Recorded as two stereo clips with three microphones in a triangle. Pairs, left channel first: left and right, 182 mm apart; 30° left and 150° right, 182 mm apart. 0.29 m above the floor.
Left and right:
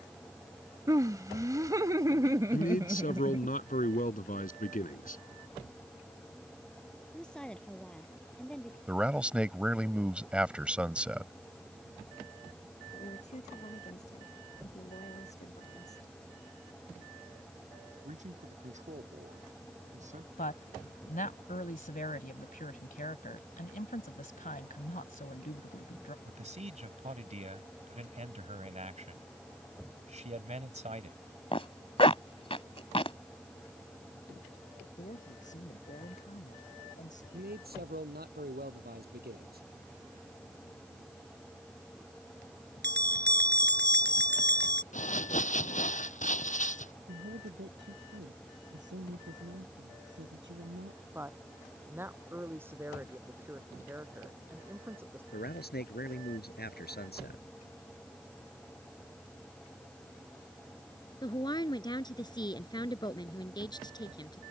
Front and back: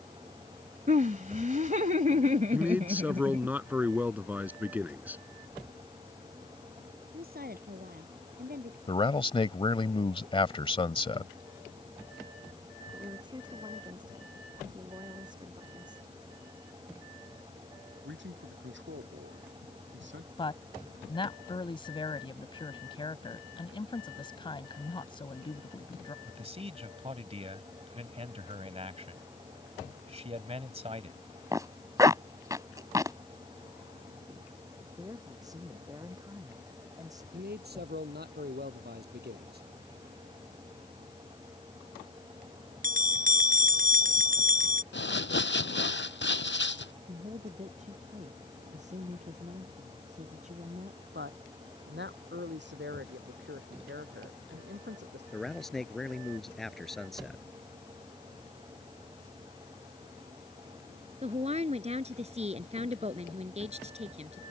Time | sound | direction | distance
0.9 | laughter | 150° right | ?
2.5 | a man speaking | 130° left | ?
7.1 | a woman speaking | 175° left | ?
8.9 | a man speaking | 10° right | ?
12.9 | a woman speaking | 145° left | ?
18.0 | a man speaking | 140° right | ?
20.4 | a woman speaking | 80° left | ?
26.2 | a man speaking | 115° right | ?
31.5 | a zipper | 145° left | ?
35.0 | a man speaking | 140° left | ?
37.3 | a man speaking | 120° right | ?
42.8 | a bell | 110° right | ?
44.9 | crumpling | 45° left | ?
47.1 | a woman speaking | 100° right | ?
51.1 | a woman speaking | 170° right | ?
55.3 | a man speaking | 120° left | ?
61.2 | a woman speaking | 155° left | ?